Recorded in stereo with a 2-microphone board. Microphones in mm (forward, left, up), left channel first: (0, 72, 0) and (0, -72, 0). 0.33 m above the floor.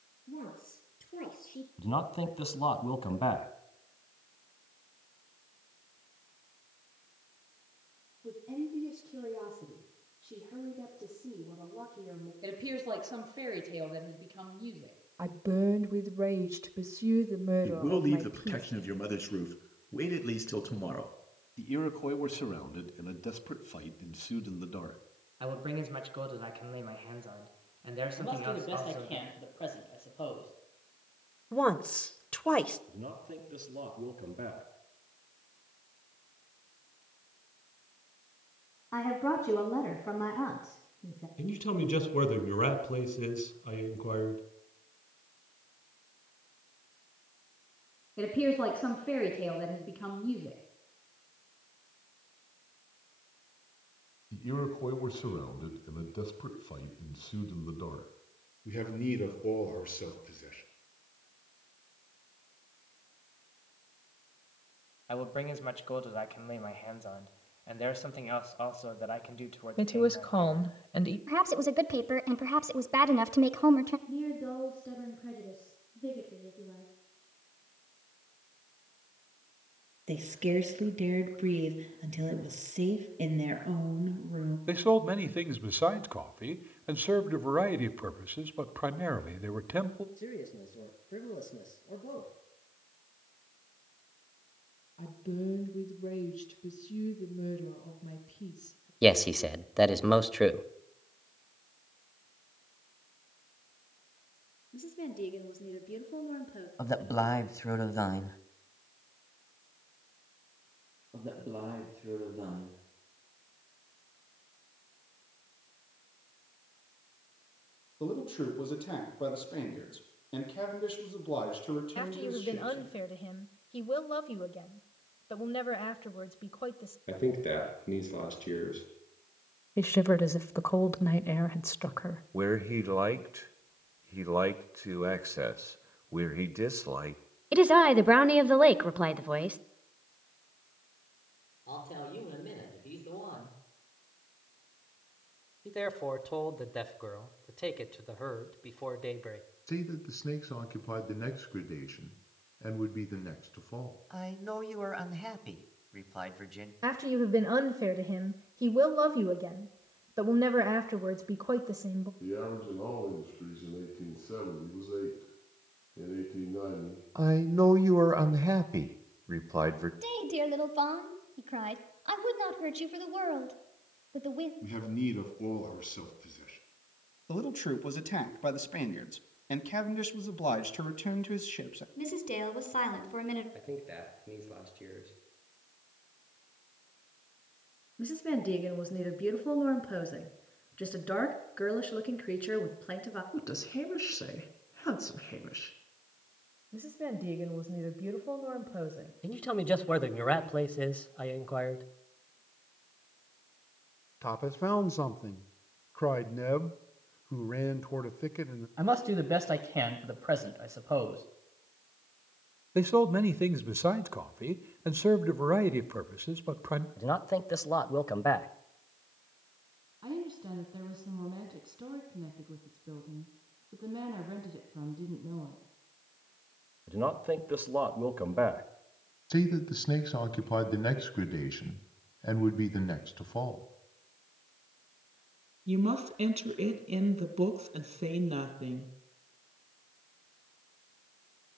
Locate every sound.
0.3 s a woman speaking: 75° left (ahead or behind), 7 m
1.8 s a man speaking: 45° left (ahead or behind), 2 m
8.2 s a woman speaking: 10° right (ahead or behind), 9.5 m
12.4 s a woman speaking: 25° right (ahead or behind), 6 m
15.2 s a woman speaking: 20° right (ahead or behind), 1.0 m
17.6 s a man speaking: 20° left (ahead or behind), 3.5 m
21.6 s a man speaking: 55° left (ahead or behind), 2 m
25.4 s a man speaking: 40° right (ahead or behind), 3.5 m
28.2 s a man speaking: 40° left (ahead or behind), 7.5 m
31.5 s a woman speaking: 10° left (ahead or behind), 1.2 m
32.9 s a man speaking: 70° right (ahead or behind), 4 m
38.9 s a woman speaking: 20° left (ahead or behind), 3.5 m
41.4 s a man speaking: 65° left (ahead or behind), 3.5 m
48.2 s a woman speaking: 10° left (ahead or behind), 3 m
54.3 s a man speaking: 50° left (ahead or behind), 1.9 m
58.6 s a man speaking: 80° left, 4.5 m
65.1 s a man speaking: 45° left (ahead or behind), 1.7 m
69.8 s a woman speaking: 35° left (ahead or behind), 1.3 m
71.3 s a woman speaking: 25° right (ahead or behind), 1.0 m
74.1 s a woman speaking: 10° left (ahead or behind), 4.5 m
80.1 s a woman speaking: 55° right (ahead or behind), 4.5 m
84.7 s a man speaking: 15° right (ahead or behind), 1.2 m
90.2 s a man speaking: 65° left (ahead or behind), 4.5 m
95.0 s a woman speaking: 60° left (ahead or behind), 4.5 m
99.0 s a man speaking: centre (ahead or behind), 1.0 m
104.7 s a woman speaking: 75° left (ahead or behind), 3 m
106.8 s a man speaking: 20° left (ahead or behind), 1.4 m
111.1 s a man speaking: 15° right (ahead or behind), 6 m
118.0 s a man speaking: 35° left (ahead or behind), 8 m
122.0 s a woman speaking: 40° left (ahead or behind), 1.2 m
127.1 s a man speaking: 60° left (ahead or behind), 5.5 m
129.8 s a woman speaking: 15° left (ahead or behind), 0.9 m
132.3 s a man speaking: 20° right (ahead or behind), 0.9 m
137.5 s a woman speaking: 10° right (ahead or behind), 0.8 m
141.7 s a man speaking: 85° left, 8.5 m
145.7 s a man speaking: 10° left (ahead or behind), 1.3 m
149.7 s a man speaking: 20° left (ahead or behind), 3 m
154.1 s a man speaking: centre (ahead or behind), 2 m
156.8 s a woman speaking: 25° right (ahead or behind), 1.4 m
162.2 s a man speaking: 15° left (ahead or behind), 8.5 m
167.2 s a man speaking: 25° right (ahead or behind), 1.0 m
170.0 s a woman speaking: 55° right (ahead or behind), 2.5 m
174.6 s a man speaking: 65° left (ahead or behind), 3.5 m
177.3 s a man speaking: 60° left (ahead or behind), 1.7 m
182.0 s a woman speaking: 65° left (ahead or behind), 3 m
183.5 s a man speaking: 10° right (ahead or behind), 7 m
188.0 s a woman speaking: 10° left (ahead or behind), 3.5 m
193.3 s a woman speaking: 20° left (ahead or behind), 4 m
196.7 s a woman speaking: 15° right (ahead or behind), 1.8 m
199.2 s a man speaking: 10° left (ahead or behind), 1.4 m
204.2 s a man speaking: 20° left (ahead or behind), 0.9 m
208.8 s a man speaking: 20° right (ahead or behind), 1.5 m
212.8 s a man speaking: 20° right (ahead or behind), 0.8 m
217.0 s a man speaking: 20° left (ahead or behind), 1.0 m
220.0 s a woman speaking: 30° right (ahead or behind), 3 m
226.9 s a man speaking: 15° right (ahead or behind), 1.2 m
229.3 s a man speaking: 30° left (ahead or behind), 2.0 m
235.7 s a woman speaking: 50° right (ahead or behind), 3 m